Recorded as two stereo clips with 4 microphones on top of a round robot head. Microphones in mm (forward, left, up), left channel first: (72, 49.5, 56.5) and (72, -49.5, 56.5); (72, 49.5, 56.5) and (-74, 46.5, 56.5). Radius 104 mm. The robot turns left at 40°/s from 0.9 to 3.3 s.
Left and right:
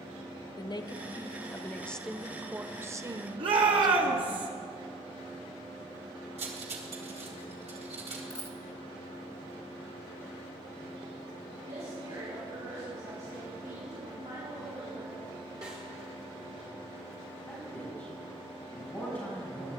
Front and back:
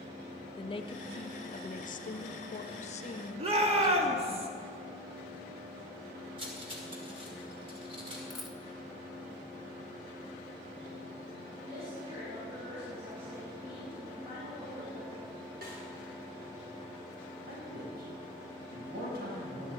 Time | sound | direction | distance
0.6 | a woman speaking | 50° left | 1.0 m
3.4 | a shout | 125° right | 1.5 m
6.4 | cutlery clinking | 120° right | 1.8 m
8.3 | a dropped coin | 95° left | 0.6 m
11.7 | a woman speaking | 120° right | 5 m
15.6 | a snare drum | 150° right | 3.5 m
17.5 | a man speaking | 165° left | 4.5 m